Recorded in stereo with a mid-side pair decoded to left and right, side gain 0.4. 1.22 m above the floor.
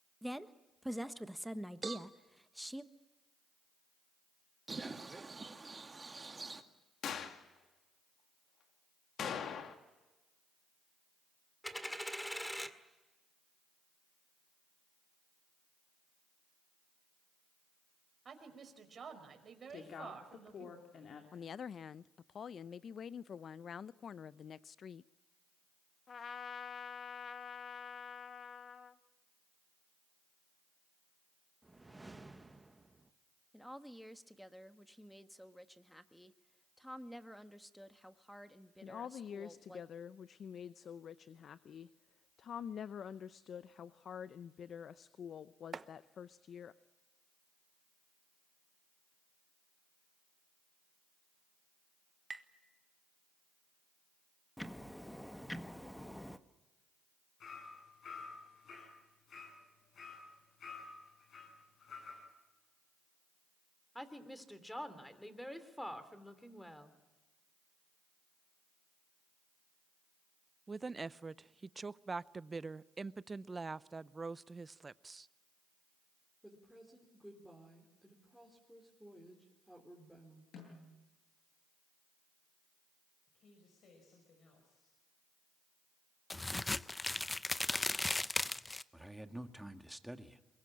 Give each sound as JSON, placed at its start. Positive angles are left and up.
{"t": 0.2, "sound": "a woman speaking", "azimuth_deg": 0, "distance_m": 1.3}
{"t": 1.8, "sound": "a cowbell", "azimuth_deg": -40, "distance_m": 1.5}
{"t": 4.7, "sound": "a bird", "azimuth_deg": -25, "distance_m": 2.0}
{"t": 7.0, "sound": "a gunshot", "azimuth_deg": 70, "distance_m": 2.0}
{"t": 11.6, "sound": "a dropped coin", "azimuth_deg": 5, "distance_m": 1.8}
{"t": 18.2, "sound": "a woman speaking", "azimuth_deg": -45, "distance_m": 5.0}
{"t": 19.7, "sound": "a woman speaking", "azimuth_deg": 60, "distance_m": 2.5}
{"t": 21.3, "sound": "a woman speaking", "azimuth_deg": 55, "distance_m": 0.6}
{"t": 26.1, "sound": "a trumpet", "azimuth_deg": 50, "distance_m": 1.1}
{"t": 31.6, "sound": "a whoosh", "azimuth_deg": -15, "distance_m": 1.7}
{"t": 33.5, "sound": "a woman speaking", "azimuth_deg": 5, "distance_m": 1.4}
{"t": 38.8, "sound": "a woman speaking", "azimuth_deg": 60, "distance_m": 0.6}
{"t": 45.7, "sound": "chopping", "azimuth_deg": -35, "distance_m": 0.8}
{"t": 52.3, "sound": "tapping", "azimuth_deg": -35, "distance_m": 1.5}
{"t": 54.6, "sound": "ticking", "azimuth_deg": 5, "distance_m": 1.4}
{"t": 57.4, "sound": "hammering", "azimuth_deg": 60, "distance_m": 9.5}
{"t": 64.0, "sound": "a woman speaking", "azimuth_deg": 5, "distance_m": 3.0}
{"t": 70.7, "sound": "a woman speaking", "azimuth_deg": -25, "distance_m": 0.7}
{"t": 76.4, "sound": "a woman speaking", "azimuth_deg": 0, "distance_m": 4.5}
{"t": 80.5, "sound": "a snare drum", "azimuth_deg": 70, "distance_m": 9.5}
{"t": 83.3, "sound": "a woman speaking", "azimuth_deg": 65, "distance_m": 6.0}
{"t": 86.3, "sound": "a crack", "azimuth_deg": 20, "distance_m": 0.7}
{"t": 88.9, "sound": "a man speaking", "azimuth_deg": -5, "distance_m": 2.0}